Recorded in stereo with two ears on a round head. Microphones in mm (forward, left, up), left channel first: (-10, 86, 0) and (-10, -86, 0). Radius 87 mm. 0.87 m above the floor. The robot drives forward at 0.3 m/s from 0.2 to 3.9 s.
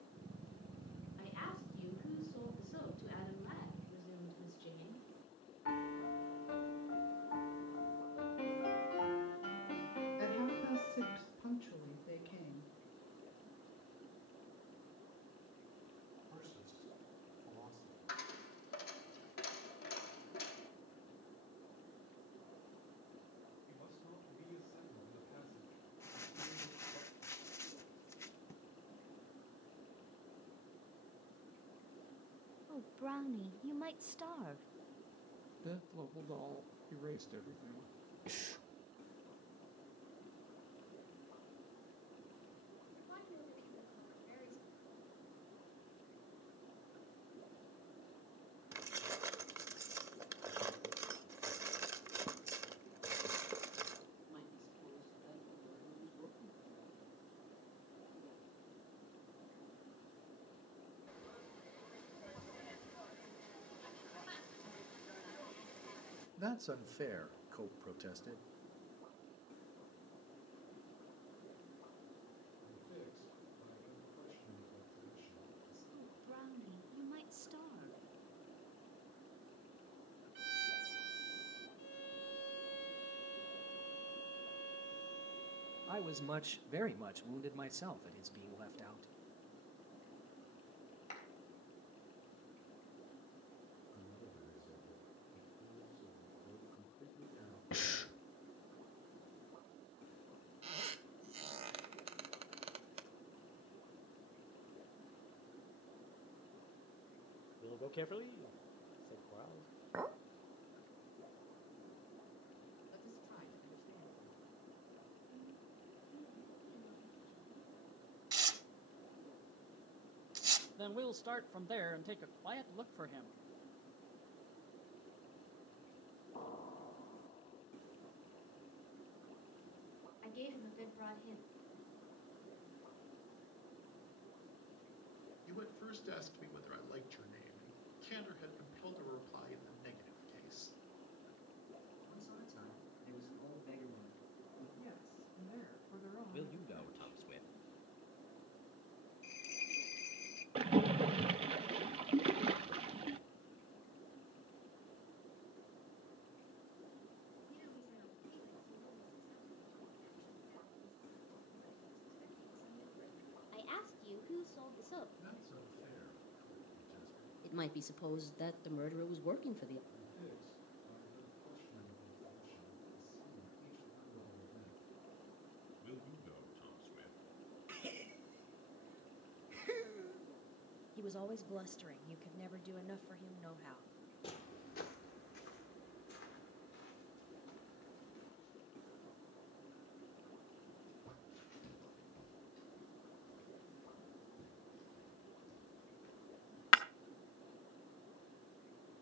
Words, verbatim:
I asked you who sold the soap to Adam Ladd, resumed Miss Jane. At half past six, punctually, they came. Versus philosophy. You must not reassemble the passage. Oh, Brownie, you might starve. That local doll erased everything. Black Rover can recover very soon. Might be supposed that the burden is working for them. That's unfair, Cope protested. Fixed by unquestionable tradition. Oh, Brownie, you might starve. I was much, very much wounded myself at his being left out. Another very said that he feels and broke completely down. We'll go carefully, said Quarles. Let us try to understand him. Will you really allow him to join? Then we'll start from there and take a quiet look for him. I gave him a good broad hint. You at first asked me whether I liked your name, and candor had compelled a reply in the negative case. Once on a time, there was an old beggar woman. Yes, and there, further on... Will you go, Tom Swift? You know, Miss Arnold, Felix, who loaned us his house when we took a camp trip down the Mississippi to Florida, was expecting us on the apartment. I asked you who sold the soap. That's unfair, Cole protested. It might be supposed that the murderer was working for the... We fixed, by unquestionable tradition, the scene of each memorable event. Will you go, Tom Swift? He was always blustering. You could never do enough for him nohow.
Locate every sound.
1.2 s a woman speaking: 80° left, 3 m; by 5.0 s 70° left (ahead or behind), 3 m
5.7 s a piano: 75° left (ahead or behind), 0.7 m
8.4 s a piano: 35° left (ahead or behind), 7 m
10.2 s a woman speaking: 65° left (ahead or behind), 1.5 m
16.3 s a man speaking: 20° right (ahead or behind), 6 m
18.1 s a dropped coin: 55° left (ahead or behind), 2 m
23.7 s a man speaking: 45° left (ahead or behind), 3 m
26.0 s crumpling: 15° left (ahead or behind), 0.6 m
32.7 s a woman speaking: 10° right (ahead or behind), 0.5 m
35.6 s a woman speaking: 20° right (ahead or behind), 0.7 m
38.3 s breathing: 40° right (ahead or behind), 0.7 m
43.0 s a woman speaking: 55° left (ahead or behind), 6 m
48.7 s keys jangling: 15° right (ahead or behind), 0.5 m
54.2 s a woman speaking: 5° left (ahead or behind), 5.5 m
61.1 s frying: 5° left (ahead or behind), 1.2 m
66.4 s a man speaking: 20° right (ahead or behind), 1.0 m
72.6 s a man speaking: 40° left (ahead or behind), 4.5 m
75.9 s a woman speaking: 75° right (ahead or behind), 1.5 m
80.3 s a violin: 60° right (ahead or behind), 1.8 m
81.8 s a violin: 65° left (ahead or behind), 4.5 m
85.9 s a man speaking: 15° right (ahead or behind), 0.7 m
91.1 s a clap: 40° left (ahead or behind), 3.5 m
93.9 s a man speaking: 20° left (ahead or behind), 2 m
97.7 s breathing: 70° left (ahead or behind), 1.0 m
100.6 s a squeak: 30° right (ahead or behind), 0.9 m
107.6 s a man speaking: 25° left (ahead or behind), 0.6 m
109.9 s a clink: 10° right (ahead or behind), 0.5 m
112.9 s a man speaking: 75° left (ahead or behind), 3 m
115.3 s a woman speaking: 60° left (ahead or behind), 10 m
118.3 s tearing paper: 20° right (ahead or behind), 0.9 m
120.8 s a man speaking: 20° right (ahead or behind), 0.6 m
126.3 s an explosion: 35° left (ahead or behind), 2 m
130.2 s a woman speaking: 45° left (ahead or behind), 3 m
135.5 s a man speaking: 65° left (ahead or behind), 2.5 m
142.1 s a man speaking: 55° left (ahead or behind), 7 m
144.8 s a woman speaking: 30° left (ahead or behind), 5 m
146.3 s a man speaking: 40° left (ahead or behind), 0.6 m
149.2 s a bell: 55° left (ahead or behind), 0.6 m
150.6 s a splash: 30° right (ahead or behind), 0.6 m
157.5 s a woman speaking: 50° left (ahead or behind), 9 m
163.5 s a woman speaking: 30° left (ahead or behind), 1.0 m
165.2 s a man speaking: 75° left (ahead or behind), 9.5 m
167.4 s a woman speaking: 50° left (ahead or behind), 0.7 m
169.9 s a man speaking: 55° left (ahead or behind), 5 m
175.8 s a man speaking: 80° left, 5.5 m
177.7 s a gasp: 10° right (ahead or behind), 0.7 m
181.0 s a woman speaking: 5° left (ahead or behind), 1.0 m
184.2 s footsteps: 30° left (ahead or behind), 0.9 m; by 191.6 s 65° left (ahead or behind), 9.5 m
191.1 s footsteps: 40° left (ahead or behind), 5 m; by 196.6 s 65° left (ahead or behind), 8.5 m
196.7 s breaking glass: 65° left (ahead or behind), 0.5 m